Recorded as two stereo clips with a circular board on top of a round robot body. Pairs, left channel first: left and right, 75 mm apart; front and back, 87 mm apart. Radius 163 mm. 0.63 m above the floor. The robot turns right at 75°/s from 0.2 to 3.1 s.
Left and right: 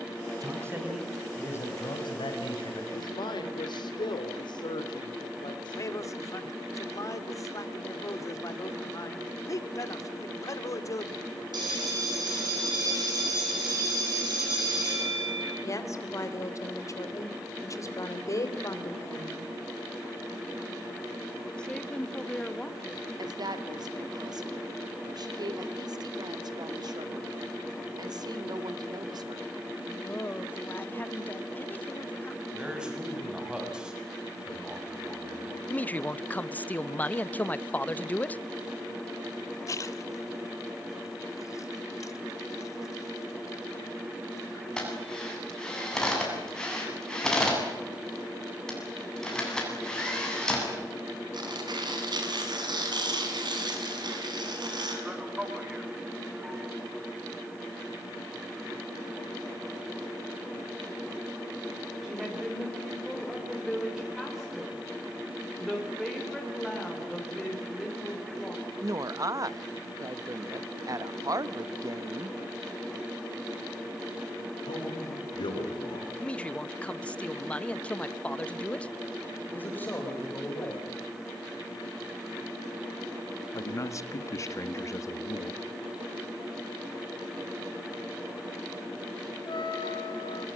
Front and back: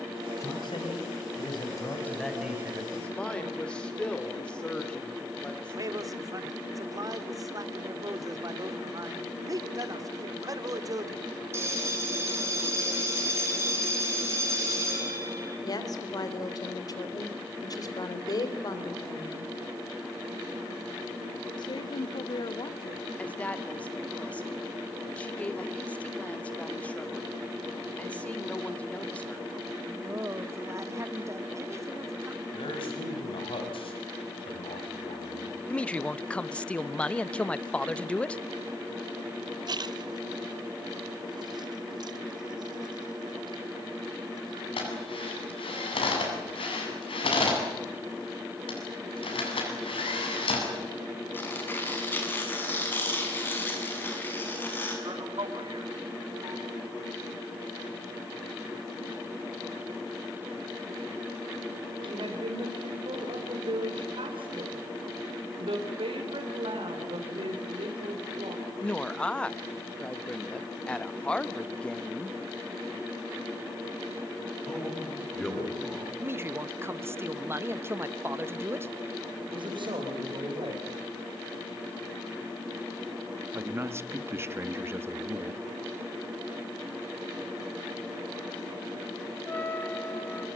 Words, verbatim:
Bryant was still third. Favors in front, Chimad was slapping their noses by going behind. Pete Bennett, incredible agility. He asked why they would turn shortly, and she's brought a big bundle for him. So you can probably are watching, and that is very possible. She gave a hasty glance around the circle, and seeing no one noticed her. Oh, glad I haven't done anything of the kind. There's food in the huts. Dmitri won't come to steal money and kill my father to do it. Nor I, cried Burnett, at a Harvard game. Oh, Gilmore. Dmitri won't come to steal money and kill my father to do it. Was it so you were away? I do not speak to strangers as a rule.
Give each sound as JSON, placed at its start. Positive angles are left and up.
{"t": 0.4, "sound": "a man speaking", "azimuth_deg": -55, "distance_m": 6.0}
{"t": 2.9, "sound": "a woman speaking", "azimuth_deg": 65, "distance_m": 2.0}
{"t": 5.6, "sound": "a man speaking", "azimuth_deg": 135, "distance_m": 2.5}
{"t": 11.5, "sound": "a bell", "azimuth_deg": -120, "distance_m": 10.0}
{"t": 15.6, "sound": "a woman speaking", "azimuth_deg": 40, "distance_m": 3.5}
{"t": 21.6, "sound": "a woman speaking", "azimuth_deg": 10, "distance_m": 1.0}
{"t": 23.2, "sound": "a woman speaking", "azimuth_deg": -75, "distance_m": 2.5}
{"t": 29.8, "sound": "a woman speaking", "azimuth_deg": 140, "distance_m": 1.3}
{"t": 32.5, "sound": "a man speaking", "azimuth_deg": -15, "distance_m": 6.5}
{"t": 35.7, "sound": "a man speaking", "azimuth_deg": 60, "distance_m": 1.0}
{"t": 39.7, "sound": "a splash", "azimuth_deg": 140, "distance_m": 0.6}
{"t": 44.8, "sound": "a drill", "azimuth_deg": 10, "distance_m": 8.0}
{"t": 51.3, "sound": "tearing paper", "azimuth_deg": -70, "distance_m": 6.0}
{"t": 55.0, "sound": "a man speaking", "azimuth_deg": -165, "distance_m": 2.5}
{"t": 62.0, "sound": "a woman speaking", "azimuth_deg": 180, "distance_m": 4.0}
{"t": 68.8, "sound": "a woman speaking", "azimuth_deg": -75, "distance_m": 1.0}
{"t": 74.7, "sound": "a man speaking", "azimuth_deg": 80, "distance_m": 9.0}
{"t": 76.2, "sound": "a man speaking", "azimuth_deg": 150, "distance_m": 1.3}
{"t": 79.5, "sound": "a man speaking", "azimuth_deg": 155, "distance_m": 5.5}
{"t": 83.5, "sound": "a man speaking", "azimuth_deg": 125, "distance_m": 1.6}
{"t": 89.5, "sound": "a trumpet", "azimuth_deg": 70, "distance_m": 1.6}